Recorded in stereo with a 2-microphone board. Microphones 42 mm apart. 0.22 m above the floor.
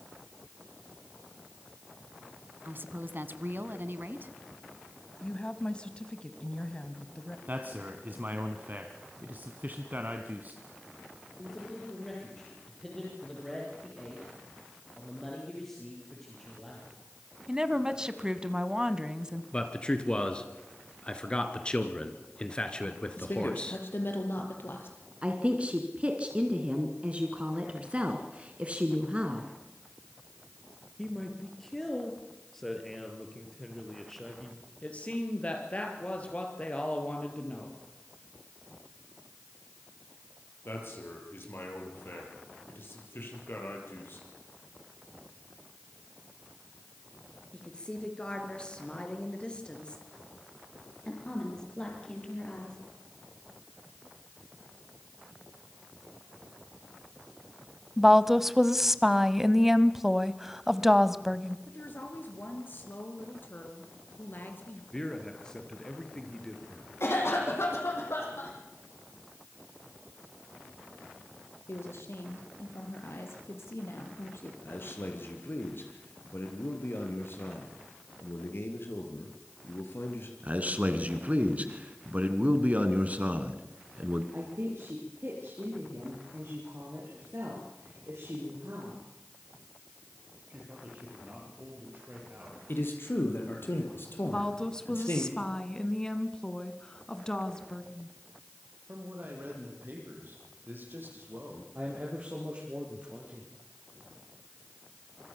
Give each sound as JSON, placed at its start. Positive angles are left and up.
{"t": 2.6, "sound": "a woman speaking", "side_deg": -50, "distance_m": 1.6}
{"t": 5.2, "sound": "a woman speaking", "side_deg": 25, "distance_m": 1.6}
{"t": 7.5, "sound": "a man speaking", "side_deg": -45, "distance_m": 1.7}
{"t": 11.4, "sound": "a man speaking", "side_deg": 10, "distance_m": 7.0}
{"t": 17.5, "sound": "a woman speaking", "side_deg": -15, "distance_m": 1.5}
{"t": 19.5, "sound": "a man speaking", "side_deg": 25, "distance_m": 3.0}
{"t": 23.2, "sound": "a woman speaking", "side_deg": 60, "distance_m": 5.0}
{"t": 25.2, "sound": "a woman speaking", "side_deg": -30, "distance_m": 2.0}
{"t": 31.0, "sound": "a man speaking", "side_deg": 5, "distance_m": 4.0}
{"t": 34.8, "sound": "a man speaking", "side_deg": 35, "distance_m": 5.0}
{"t": 40.6, "sound": "a man speaking", "side_deg": 65, "distance_m": 6.5}
{"t": 47.5, "sound": "a woman speaking", "side_deg": 25, "distance_m": 4.5}
{"t": 51.0, "sound": "a woman speaking", "side_deg": 20, "distance_m": 6.0}
{"t": 58.0, "sound": "a woman speaking", "side_deg": -5, "distance_m": 1.0}
{"t": 61.7, "sound": "a woman speaking", "side_deg": 50, "distance_m": 4.0}
{"t": 64.9, "sound": "a man speaking", "side_deg": 20, "distance_m": 4.5}
{"t": 67.0, "sound": "a cough", "side_deg": 85, "distance_m": 8.0}
{"t": 71.7, "sound": "a woman speaking", "side_deg": 80, "distance_m": 5.5}
{"t": 74.6, "sound": "a man speaking", "side_deg": 60, "distance_m": 4.5}
{"t": 80.4, "sound": "a man speaking", "side_deg": -35, "distance_m": 2.5}
{"t": 84.3, "sound": "a woman speaking", "side_deg": -75, "distance_m": 6.0}
{"t": 90.5, "sound": "a man speaking", "side_deg": -45, "distance_m": 7.5}
{"t": 92.7, "sound": "a man speaking", "side_deg": 60, "distance_m": 5.5}
{"t": 94.2, "sound": "a woman speaking", "side_deg": 20, "distance_m": 2.0}
{"t": 98.9, "sound": "a man speaking", "side_deg": -55, "distance_m": 7.5}
{"t": 101.8, "sound": "a man speaking", "side_deg": -40, "distance_m": 5.0}